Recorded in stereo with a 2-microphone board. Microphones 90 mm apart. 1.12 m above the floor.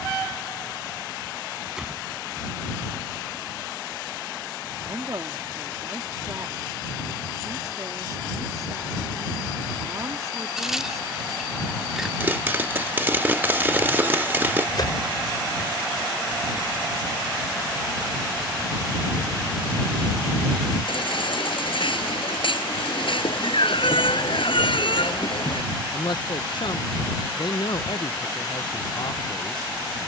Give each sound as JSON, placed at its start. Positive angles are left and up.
{"t": 1.8, "sound": "a whoosh", "side_deg": -10}
{"t": 4.9, "sound": "a woman speaking", "side_deg": -40}
{"t": 10.6, "sound": "a crack", "side_deg": -5}
{"t": 12.2, "sound": "a pop", "side_deg": -25}
{"t": 14.8, "sound": "a whoosh", "side_deg": 55}
{"t": 20.9, "sound": "a baby crying", "side_deg": 80}
{"t": 25.9, "sound": "a man speaking", "side_deg": 65}